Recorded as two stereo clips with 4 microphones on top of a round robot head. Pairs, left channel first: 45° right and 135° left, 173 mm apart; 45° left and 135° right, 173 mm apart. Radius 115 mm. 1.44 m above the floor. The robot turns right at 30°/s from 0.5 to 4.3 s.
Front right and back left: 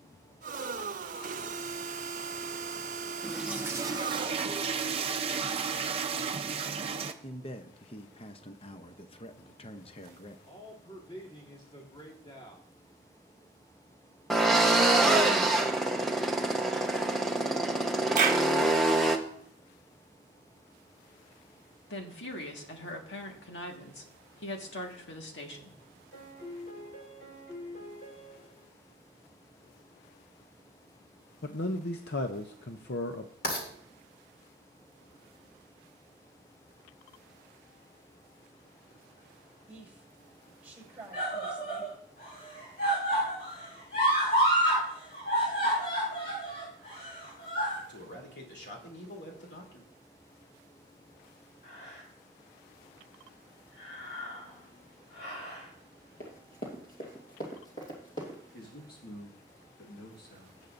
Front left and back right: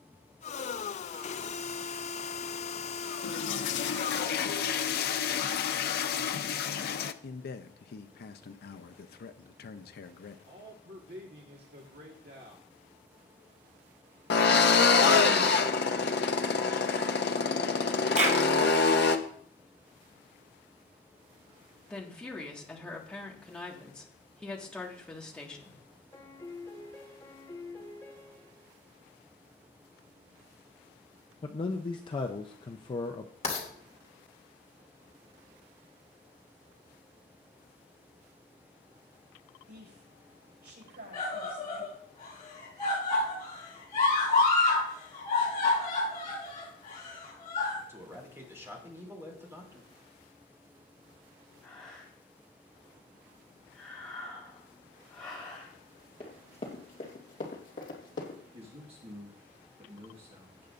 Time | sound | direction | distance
3.2 | a toilet flushing | 45° left | 0.6 m
7.2 | a man speaking | 15° left | 0.7 m
10.5 | a man speaking | 105° right | 1.7 m
14.3 | a drill | 45° left | 0.6 m
18.2 | a clap | 175° left | 1.0 m
21.9 | a woman speaking | 40° right | 1.8 m
26.1 | a piano | 30° right | 2.5 m
31.4 | a man speaking | 20° right | 0.6 m
33.4 | writing | 10° right | 2.5 m
39.7 | a woman speaking | 145° right | 6 m
41.1 | a scream | 15° right | 8 m
47.9 | a man speaking | 60° right | 3 m
51.6 | breathing | 40° right | 5 m
56.2 | running footsteps | 10° right | 2 m
58.5 | a man speaking | 75° right | 1.6 m